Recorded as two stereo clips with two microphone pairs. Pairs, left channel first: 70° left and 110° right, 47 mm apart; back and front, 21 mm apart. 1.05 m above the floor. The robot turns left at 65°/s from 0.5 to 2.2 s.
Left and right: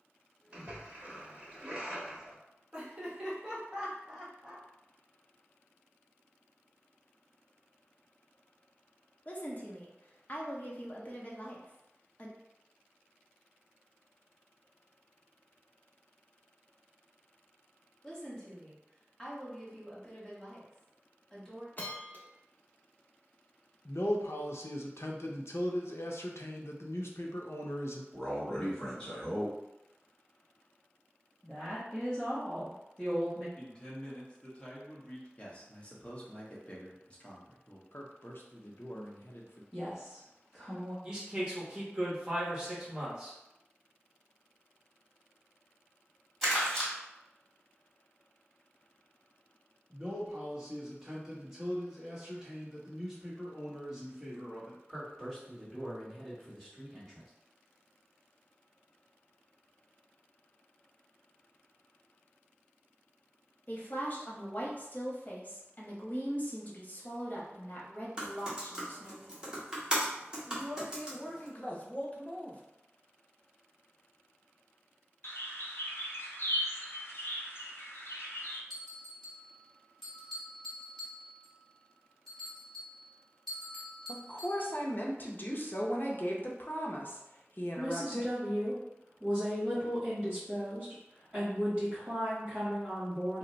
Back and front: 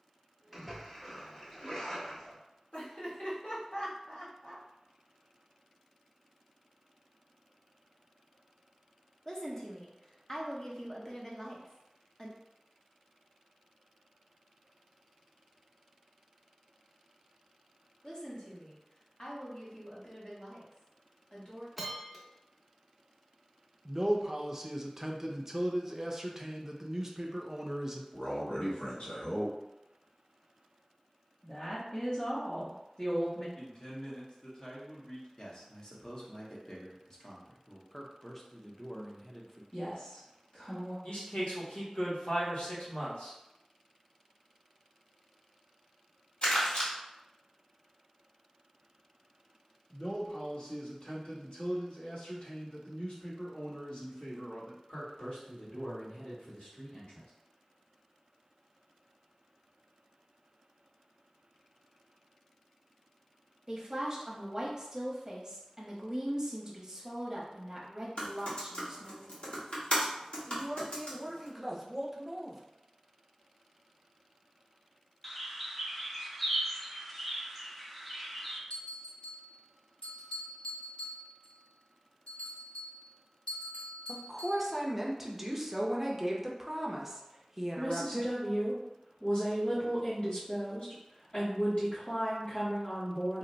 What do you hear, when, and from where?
0.5 s a splash: 75° right, 0.9 m; by 2.4 s straight behind, 0.9 m
2.7 s laughter: 175° left, 1.4 m
9.2 s a woman speaking: 125° left, 0.7 m
18.0 s a woman speaking: 145° left, 1.1 m
21.8 s a bell: 90° left, 0.7 m
23.9 s a man speaking: 70° left, 0.5 m
28.1 s a man speaking: 140° left, 1.3 m
31.4 s a woman speaking: 145° left, 0.8 m
33.6 s a man speaking: 140° left, 1.0 m
35.4 s a man speaking: 135° left, 0.9 m
37.9 s a man speaking: 100° left, 0.6 m
39.7 s a woman speaking: 170° left, 1.1 m
41.0 s a man speaking: 175° right, 1.2 m
46.4 s crumpling: 160° left, 1.7 m
49.9 s a man speaking: 170° left, 1.3 m
54.9 s a man speaking: 155° left, 1.6 m
63.7 s a woman speaking: 45° left, 0.8 m
68.2 s typing on a keyboard: 175° right, 0.9 m
70.5 s a man speaking: 75° left, 0.6 m
75.2 s a bird: 100° left, 0.6 m
78.7 s a bell: 160° left, 1.3 m
84.1 s a woman speaking: 75° left, 0.6 m
87.8 s a woman speaking: 165° right, 1.4 m